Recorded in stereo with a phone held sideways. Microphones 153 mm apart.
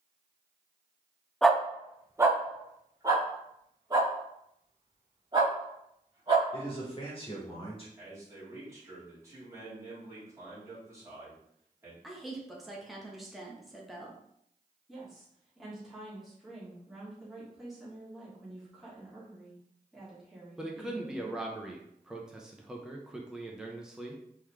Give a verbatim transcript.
It is a fancy of mine to. As they reached her, the two men nimbly climbed up the side and I hate books I can't understand, said Belle. And tying a string round the right place on your leg when you've cut an artery, added Harry. But it couldn't be a robbery, protested Hooker quickly and earnestly.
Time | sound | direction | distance
1.4 | a dog barking | 5° left (ahead or behind) | 0.5 m
6.5 | a man speaking | 35° left (ahead or behind) | 1.9 m
8.0 | a man speaking | 20° right (ahead or behind) | 3 m
12.0 | a woman speaking | centre (ahead or behind) | 1.0 m
14.9 | a woman speaking | centre (ahead or behind) | 2.5 m
20.6 | a man speaking | 5° right (ahead or behind) | 0.6 m